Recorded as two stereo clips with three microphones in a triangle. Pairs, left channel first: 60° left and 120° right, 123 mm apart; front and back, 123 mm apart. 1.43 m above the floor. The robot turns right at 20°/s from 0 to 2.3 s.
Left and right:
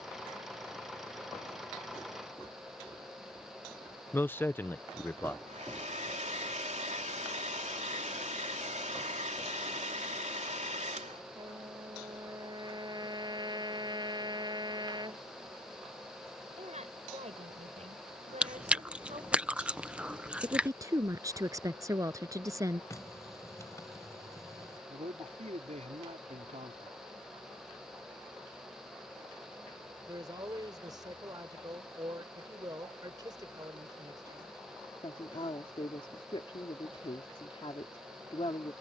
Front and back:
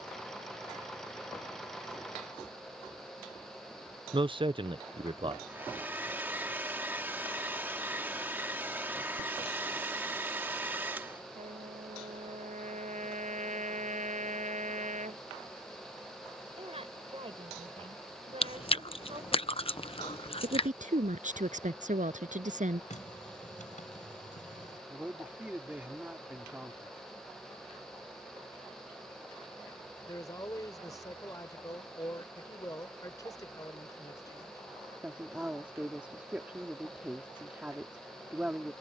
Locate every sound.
4.1 s a man speaking: 130° left
5.5 s a hair dryer: 105° right
11.3 s a trumpet: 175° right
16.6 s a woman speaking: 145° right
18.4 s chewing: 40° right
20.4 s a woman speaking: 175° left
22.9 s a running tap: 5° right
24.9 s a man speaking: 105° right
30.1 s a man speaking: 60° right
35.0 s a woman speaking: 100° left